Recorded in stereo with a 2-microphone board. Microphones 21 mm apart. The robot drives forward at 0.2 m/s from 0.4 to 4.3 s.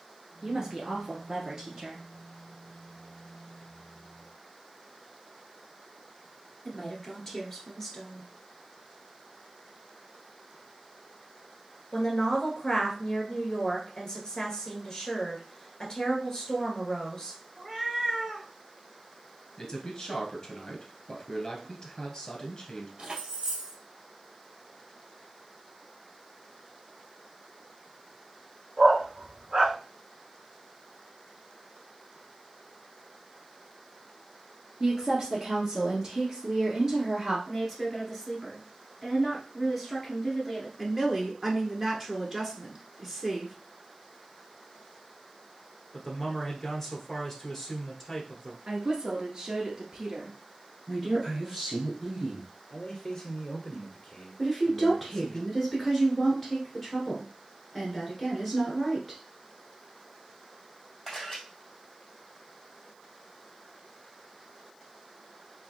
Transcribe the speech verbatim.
You must be awful clever, teacher. It might have drawn tears from the stone. When the novel craft neared New York and success seemed assured, a terrible storm arose. It's a bit sharper tonight, but we're likely to have sudden changes. He accepts the counsel and takes Lear into her house. And they had spoken of the sleeper. It had not really struck him vividly. And Millie, I mean the natural adjustment, is saved. But the mummer had gone so far as to assume the type of the... I whistled and showed it to Peter. My dear, I have seen it bleeding. I lay facing the opening of the cave. But if you don't take him, it is because you won't take the trouble. And that again is not right.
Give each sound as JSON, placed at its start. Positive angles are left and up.
{"t": 0.4, "sound": "a woman speaking", "side_deg": -30, "distance_m": 1.8}
{"t": 6.7, "sound": "a woman speaking", "side_deg": 10, "distance_m": 1.3}
{"t": 11.9, "sound": "a woman speaking", "side_deg": 25, "distance_m": 1.7}
{"t": 17.6, "sound": "a cat meowing", "side_deg": -10, "distance_m": 2.0}
{"t": 19.6, "sound": "a man speaking", "side_deg": 30, "distance_m": 1.4}
{"t": 23.0, "sound": "keys jangling", "side_deg": -55, "distance_m": 1.7}
{"t": 28.8, "sound": "a dog barking", "side_deg": -65, "distance_m": 2.0}
{"t": 34.8, "sound": "a woman speaking", "side_deg": -25, "distance_m": 1.6}
{"t": 37.5, "sound": "a woman speaking", "side_deg": -5, "distance_m": 1.6}
{"t": 40.8, "sound": "a woman speaking", "side_deg": -20, "distance_m": 1.1}
{"t": 45.9, "sound": "a man speaking", "side_deg": 10, "distance_m": 1.3}
{"t": 48.7, "sound": "a woman speaking", "side_deg": -40, "distance_m": 1.3}
{"t": 50.9, "sound": "a man speaking", "side_deg": 0, "distance_m": 1.6}
{"t": 52.7, "sound": "a man speaking", "side_deg": 25, "distance_m": 1.3}
{"t": 54.4, "sound": "a woman speaking", "side_deg": 10, "distance_m": 1.6}
{"t": 61.1, "sound": "a camera shutter", "side_deg": 0, "distance_m": 3.0}